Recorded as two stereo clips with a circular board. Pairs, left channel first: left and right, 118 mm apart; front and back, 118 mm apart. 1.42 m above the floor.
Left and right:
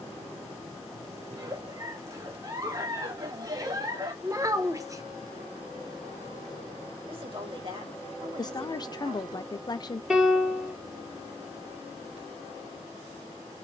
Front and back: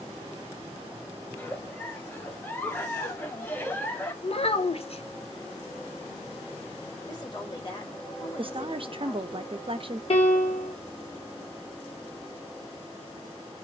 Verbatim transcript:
Mouse! This is only that. The stars trembled like reflections.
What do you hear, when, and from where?
1.3 s a giggle: 60° right, 0.8 m
4.2 s a child speaking: 30° right, 0.7 m
7.1 s a woman speaking: 50° right, 1.9 m
8.4 s a woman speaking: 140° left, 0.5 m
10.1 s a piano: 5° right, 1.4 m